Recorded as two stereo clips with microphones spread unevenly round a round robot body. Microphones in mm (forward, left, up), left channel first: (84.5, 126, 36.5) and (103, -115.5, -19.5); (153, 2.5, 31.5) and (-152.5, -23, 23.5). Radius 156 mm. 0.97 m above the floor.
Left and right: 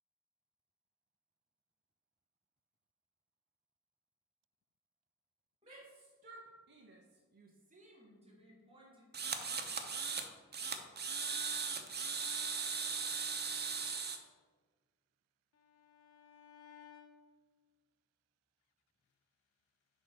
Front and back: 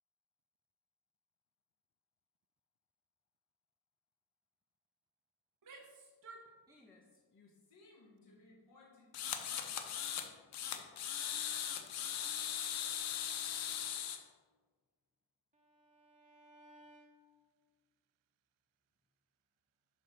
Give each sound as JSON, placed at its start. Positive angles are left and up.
{"t": 5.6, "sound": "a shout", "azimuth_deg": -155, "distance_m": 1.0}
{"t": 9.1, "sound": "a drill", "azimuth_deg": -35, "distance_m": 0.7}
{"t": 15.5, "sound": "a violin", "azimuth_deg": 120, "distance_m": 0.7}